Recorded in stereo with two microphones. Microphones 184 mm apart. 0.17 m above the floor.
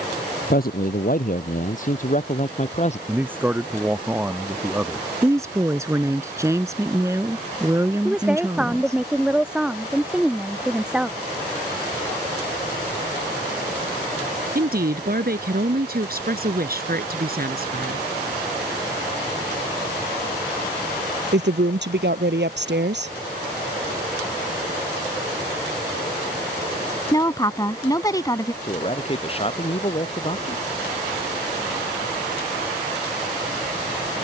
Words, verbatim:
Presently, the white-haired man seemed to recollect my presence. And he started to walk on with the others. These boys were named James McNeil, William, He was and very Charles. fond of making little songs and singing them to himself. Indeed, Barbaik had only to express a wish for it to be satisfied. Is the room to be got ready upstairs? No, Papa. Nobody got a bit. To eradicate the shopping evil, Master Doctor?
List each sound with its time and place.
0.5 s a man speaking: 55° left (ahead or behind); by 3.0 s 40° left (ahead or behind)
3.1 s a man speaking: 10° right (ahead or behind)
5.2 s a woman speaking: 15° right (ahead or behind)
8.1 s a woman speaking: 5° right (ahead or behind)
14.6 s a woman speaking: 55° right (ahead or behind)
21.3 s a woman speaking: 70° right (ahead or behind)
27.1 s a woman speaking: 20° left (ahead or behind)
28.6 s a man speaking: 30° left (ahead or behind)